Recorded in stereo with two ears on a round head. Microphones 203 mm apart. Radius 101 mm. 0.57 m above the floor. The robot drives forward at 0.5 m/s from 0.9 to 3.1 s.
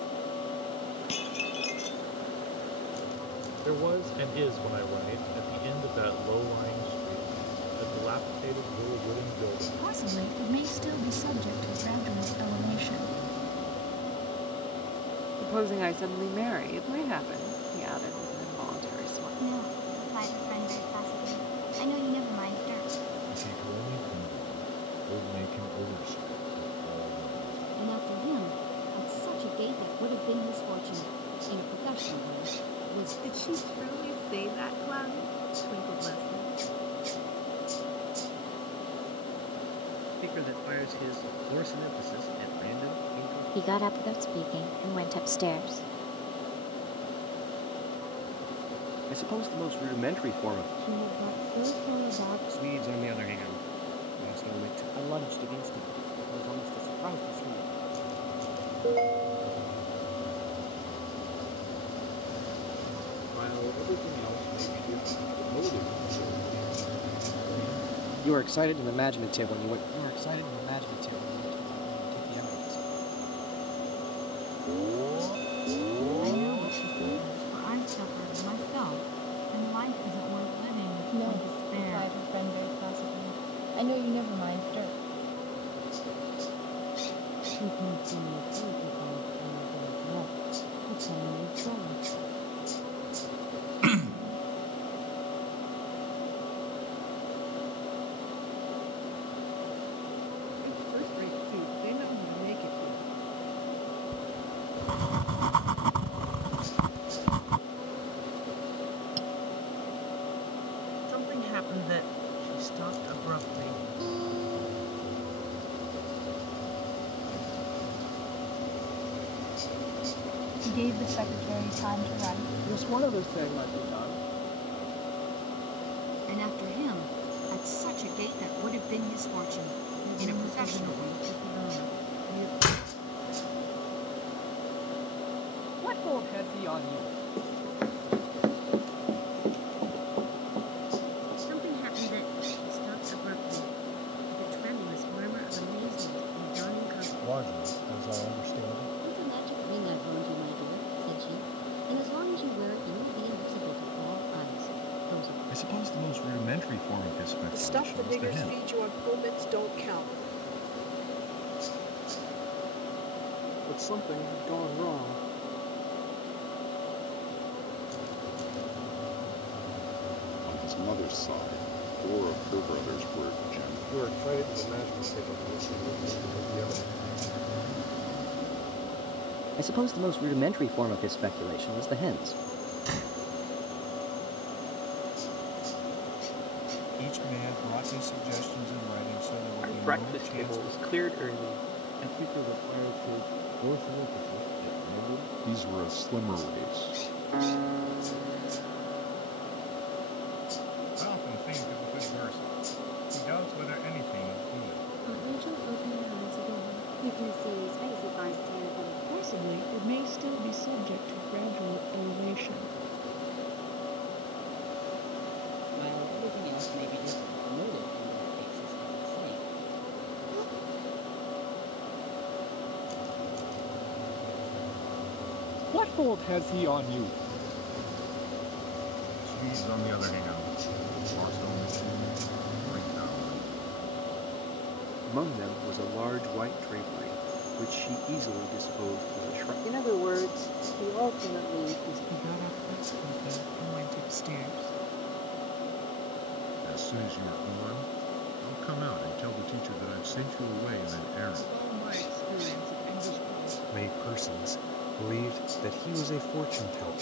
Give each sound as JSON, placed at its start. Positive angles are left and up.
{"t": 1.1, "sound": "dishes clattering", "side_deg": 25}
{"t": 3.6, "sound": "a man speaking", "side_deg": -55}
{"t": 9.8, "sound": "a woman speaking", "side_deg": -50}
{"t": 15.4, "sound": "a woman speaking", "side_deg": -5}
{"t": 19.4, "sound": "a woman speaking", "side_deg": -75}
{"t": 23.3, "sound": "a man speaking", "side_deg": -50}
{"t": 27.8, "sound": "a woman speaking", "side_deg": -60}
{"t": 33.2, "sound": "a woman speaking", "side_deg": 5}
{"t": 40.2, "sound": "a man speaking", "side_deg": -70}
{"t": 43.5, "sound": "a woman speaking", "side_deg": 20}
{"t": 49.1, "sound": "a man speaking", "side_deg": -5}
{"t": 50.8, "sound": "a woman speaking", "side_deg": -60}
{"t": 52.5, "sound": "a man speaking", "side_deg": -50}
{"t": 55.0, "sound": "a man speaking", "side_deg": -10}
{"t": 58.8, "sound": "a ringtone", "side_deg": -35}
{"t": 63.3, "sound": "a man speaking", "side_deg": 50}
{"t": 68.2, "sound": "a man speaking", "side_deg": 20}
{"t": 69.9, "sound": "a man speaking", "side_deg": 25}
{"t": 74.7, "sound": "an alarm", "side_deg": -25}
{"t": 76.2, "sound": "a woman speaking", "side_deg": -65}
{"t": 81.1, "sound": "a woman speaking", "side_deg": -25}
{"t": 87.6, "sound": "a woman speaking", "side_deg": -25}
{"t": 93.8, "sound": "throat clearing", "side_deg": -85}
{"t": 100.6, "sound": "a woman speaking", "side_deg": -75}
{"t": 104.1, "sound": "writing", "side_deg": -70}
{"t": 109.2, "sound": "a clink", "side_deg": -30}
{"t": 111.1, "sound": "a woman speaking", "side_deg": -65}
{"t": 114.0, "sound": "a guitar", "side_deg": -25}
{"t": 120.7, "sound": "a woman speaking", "side_deg": -5}
{"t": 122.7, "sound": "a woman speaking", "side_deg": 25}
{"t": 126.3, "sound": "a woman speaking", "side_deg": -50}
{"t": 130.1, "sound": "a woman speaking", "side_deg": -65}
{"t": 132.6, "sound": "a door slam", "side_deg": 65}
{"t": 135.8, "sound": "a man speaking", "side_deg": 5}
{"t": 137.4, "sound": "running footsteps", "side_deg": 15}
{"t": 141.5, "sound": "a woman speaking", "side_deg": -70}
{"t": 147.2, "sound": "a man speaking", "side_deg": -15}
{"t": 149.0, "sound": "a woman speaking", "side_deg": -60}
{"t": 155.5, "sound": "a man speaking", "side_deg": 35}
{"t": 157.5, "sound": "a woman speaking", "side_deg": -40}
{"t": 163.7, "sound": "a woman speaking", "side_deg": 30}
{"t": 170.5, "sound": "a man speaking", "side_deg": 35}
{"t": 173.9, "sound": "a man speaking", "side_deg": 10}
{"t": 179.6, "sound": "a man speaking", "side_deg": -20}
{"t": 182.8, "sound": "a door slam", "side_deg": -55}
{"t": 187.0, "sound": "a man speaking", "side_deg": 35}
{"t": 189.6, "sound": "a man speaking", "side_deg": 5}
{"t": 192.2, "sound": "a man speaking", "side_deg": -65}
{"t": 195.4, "sound": "a man speaking", "side_deg": -15}
{"t": 197.3, "sound": "a piano", "side_deg": -40}
{"t": 201.0, "sound": "a man speaking", "side_deg": 50}
{"t": 205.1, "sound": "a woman speaking", "side_deg": -20}
{"t": 207.0, "sound": "a woman speaking", "side_deg": -15}
{"t": 209.1, "sound": "a woman speaking", "side_deg": -50}
{"t": 215.8, "sound": "a man speaking", "side_deg": -45}
{"t": 220.3, "sound": "a gasp", "side_deg": -65}
{"t": 225.7, "sound": "a man speaking", "side_deg": 25}
{"t": 229.2, "sound": "a man speaking", "side_deg": 70}
{"t": 235.1, "sound": "a man speaking", "side_deg": -10}
{"t": 239.6, "sound": "a man speaking", "side_deg": 15}
{"t": 242.1, "sound": "a woman speaking", "side_deg": -50}
{"t": 246.6, "sound": "a man speaking", "side_deg": -75}
{"t": 251.4, "sound": "a woman speaking", "side_deg": -80}
{"t": 253.7, "sound": "a man speaking", "side_deg": 15}